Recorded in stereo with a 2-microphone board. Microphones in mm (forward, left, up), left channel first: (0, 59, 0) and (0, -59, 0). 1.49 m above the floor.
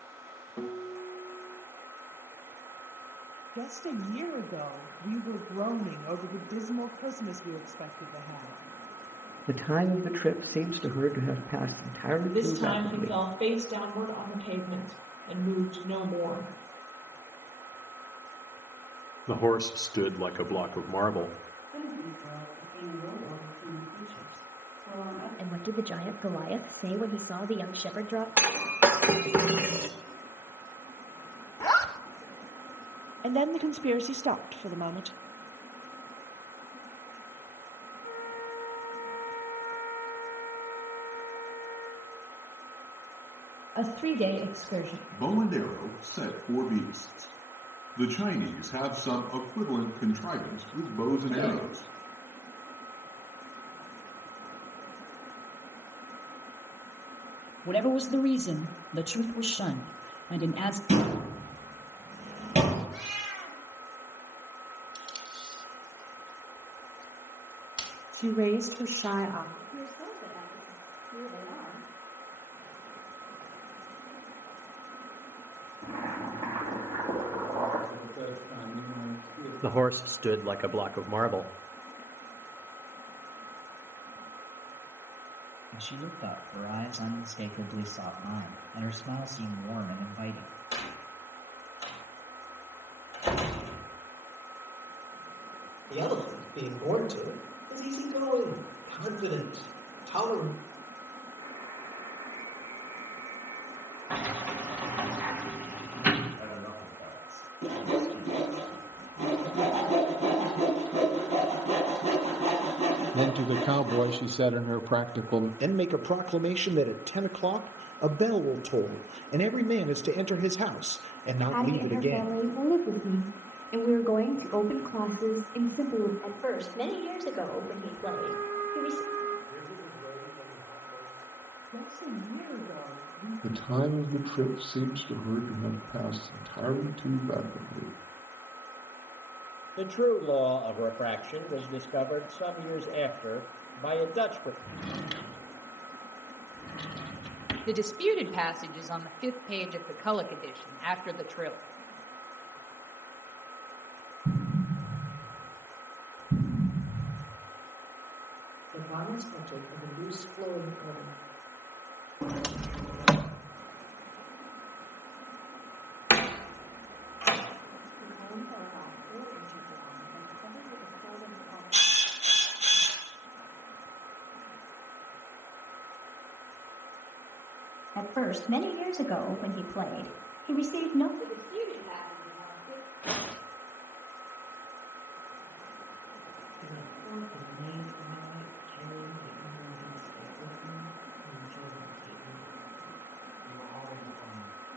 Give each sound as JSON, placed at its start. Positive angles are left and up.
{"t": 0.6, "sound": "a guitar", "side_deg": 20, "distance_m": 1.8}
{"t": 3.5, "sound": "a woman speaking", "side_deg": -75, "distance_m": 1.1}
{"t": 9.5, "sound": "a man speaking", "side_deg": -15, "distance_m": 0.9}
{"t": 12.3, "sound": "a woman speaking", "side_deg": -65, "distance_m": 2.5}
{"t": 19.3, "sound": "a man speaking", "side_deg": 35, "distance_m": 0.8}
{"t": 21.7, "sound": "a woman speaking", "side_deg": -25, "distance_m": 5.5}
{"t": 25.4, "sound": "a woman speaking", "side_deg": -10, "distance_m": 0.9}
{"t": 28.4, "sound": "breaking glass", "side_deg": -15, "distance_m": 0.8}
{"t": 31.6, "sound": "a zipper", "side_deg": 25, "distance_m": 1.2}
{"t": 33.2, "sound": "a woman speaking", "side_deg": -70, "distance_m": 0.5}
{"t": 38.0, "sound": "a flute", "side_deg": -15, "distance_m": 4.0}
{"t": 43.8, "sound": "a woman speaking", "side_deg": -80, "distance_m": 1.0}
{"t": 45.1, "sound": "a man speaking", "side_deg": 25, "distance_m": 2.5}
{"t": 51.3, "sound": "laughter", "side_deg": -55, "distance_m": 2.0}
{"t": 57.6, "sound": "a woman speaking", "side_deg": 55, "distance_m": 0.7}
{"t": 60.9, "sound": "a door slam", "side_deg": -70, "distance_m": 7.5}
{"t": 62.9, "sound": "a cat meowing", "side_deg": -10, "distance_m": 4.5}
{"t": 65.0, "sound": "tape being pulled", "side_deg": -40, "distance_m": 2.0}
{"t": 68.1, "sound": "a woman speaking", "side_deg": -20, "distance_m": 1.4}
{"t": 69.5, "sound": "a woman speaking", "side_deg": -5, "distance_m": 3.5}
{"t": 75.8, "sound": "boiling", "side_deg": -35, "distance_m": 3.0}
{"t": 77.9, "sound": "a man speaking", "side_deg": -45, "distance_m": 3.0}
{"t": 79.6, "sound": "a man speaking", "side_deg": -20, "distance_m": 0.5}
{"t": 85.7, "sound": "a man speaking", "side_deg": -80, "distance_m": 1.6}
{"t": 90.7, "sound": "a door slam", "side_deg": -30, "distance_m": 4.0}
{"t": 95.9, "sound": "a man speaking", "side_deg": -55, "distance_m": 4.0}
{"t": 101.4, "sound": "a buzzer", "side_deg": -40, "distance_m": 3.5}
{"t": 104.1, "sound": "a sliding door", "side_deg": -10, "distance_m": 1.1}
{"t": 106.3, "sound": "a man speaking", "side_deg": -60, "distance_m": 7.5}
{"t": 107.6, "sound": "sawing", "side_deg": -65, "distance_m": 6.0}
{"t": 113.1, "sound": "a man speaking", "side_deg": -55, "distance_m": 0.6}
{"t": 115.6, "sound": "a man speaking", "side_deg": -75, "distance_m": 0.7}
{"t": 121.5, "sound": "a woman speaking", "side_deg": 15, "distance_m": 1.2}
{"t": 126.2, "sound": "a woman speaking", "side_deg": -5, "distance_m": 4.0}
{"t": 128.0, "sound": "a trumpet", "side_deg": -45, "distance_m": 5.5}
{"t": 129.5, "sound": "a man speaking", "side_deg": 5, "distance_m": 3.5}
{"t": 131.7, "sound": "a woman speaking", "side_deg": -40, "distance_m": 1.7}
{"t": 133.4, "sound": "a man speaking", "side_deg": -50, "distance_m": 1.4}
{"t": 139.8, "sound": "a man speaking", "side_deg": 80, "distance_m": 0.6}
{"t": 144.6, "sound": "a drawer", "side_deg": 35, "distance_m": 1.6}
{"t": 147.7, "sound": "a woman speaking", "side_deg": -5, "distance_m": 0.8}
{"t": 154.2, "sound": "an explosion", "side_deg": -60, "distance_m": 6.0}
{"t": 158.7, "sound": "a woman speaking", "side_deg": -50, "distance_m": 4.0}
{"t": 162.2, "sound": "a sliding door", "side_deg": -10, "distance_m": 0.7}
{"t": 166.1, "sound": "a door slam", "side_deg": 20, "distance_m": 1.6}
{"t": 168.0, "sound": "a woman speaking", "side_deg": -20, "distance_m": 4.0}
{"t": 171.7, "sound": "a drill", "side_deg": -70, "distance_m": 4.5}
{"t": 177.9, "sound": "a woman speaking", "side_deg": 30, "distance_m": 2.0}
{"t": 181.2, "sound": "a woman speaking", "side_deg": -45, "distance_m": 5.0}
{"t": 183.0, "sound": "a whoosh", "side_deg": 10, "distance_m": 1.0}
{"t": 186.6, "sound": "a woman speaking", "side_deg": -70, "distance_m": 4.0}
{"t": 193.4, "sound": "a man speaking", "side_deg": -35, "distance_m": 6.0}